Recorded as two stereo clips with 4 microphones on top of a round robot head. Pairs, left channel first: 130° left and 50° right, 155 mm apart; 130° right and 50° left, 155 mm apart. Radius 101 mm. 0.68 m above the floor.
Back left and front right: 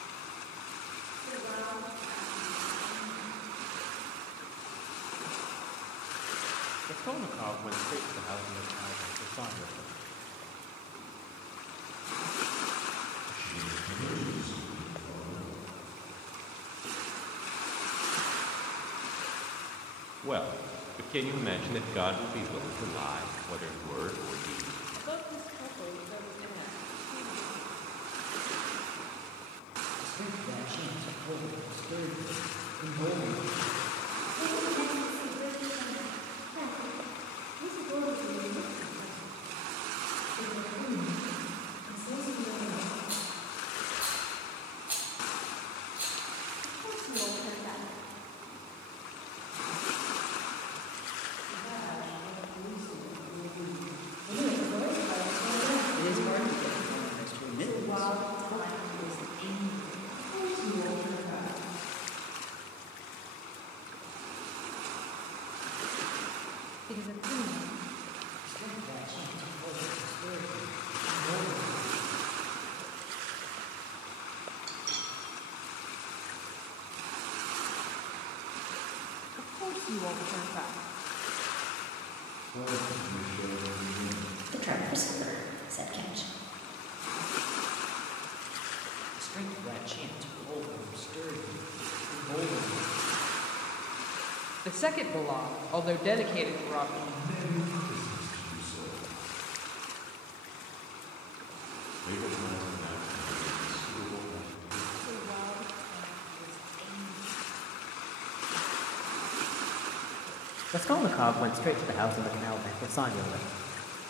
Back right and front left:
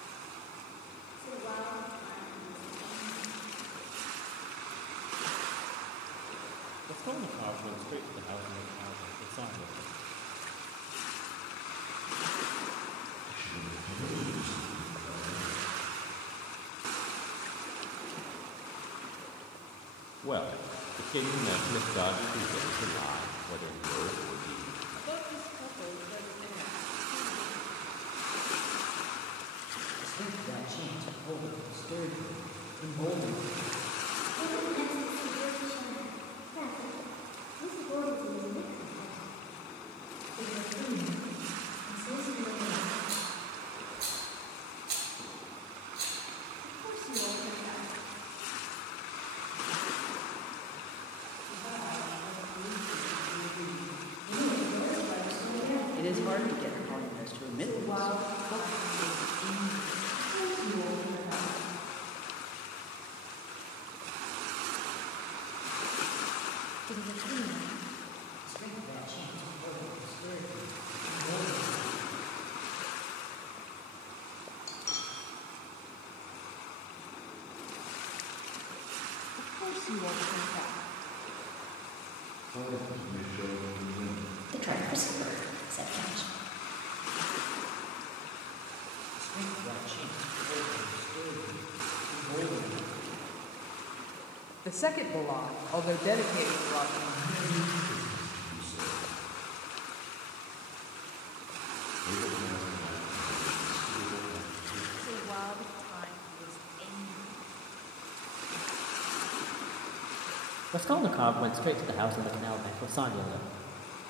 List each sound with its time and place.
1.2 s a woman speaking: 75° right, 1.7 m
6.9 s a man speaking: 50° left, 0.8 m
13.2 s a man speaking: 150° left, 4 m
20.2 s a man speaking: 125° right, 0.8 m
24.9 s a woman speaking: 175° right, 0.9 m
30.0 s a man speaking: 65° right, 1.1 m
34.4 s a woman speaking: 175° left, 3 m
36.5 s a woman speaking: 85° right, 1.8 m
40.4 s a woman speaking: 155° left, 3 m
43.1 s a rattle: 30° left, 2.5 m
46.6 s a woman speaking: 60° left, 2 m
51.5 s a woman speaking: 155° left, 2.5 m
54.3 s a woman speaking: 125° right, 3.5 m
56.0 s a woman speaking: 150° left, 1.0 m
57.6 s a woman speaking: 165° left, 1.6 m
60.1 s a woman speaking: 90° left, 3.5 m
66.9 s a woman speaking: 145° right, 1.0 m
68.4 s a man speaking: 110° right, 1.8 m
74.7 s cutlery clinking: 60° right, 0.8 m
79.4 s a woman speaking: 155° right, 0.8 m
82.4 s a man speaking: 155° left, 1.5 m
84.5 s a woman speaking: straight ahead, 1.5 m
89.2 s a man speaking: 40° left, 1.4 m
94.7 s a woman speaking: 155° right, 0.8 m
97.0 s a man speaking: 90° left, 2.5 m
102.0 s a man speaking: 90° left, 1.3 m
105.0 s a woman speaking: 40° right, 0.9 m
110.7 s a man speaking: 75° left, 0.7 m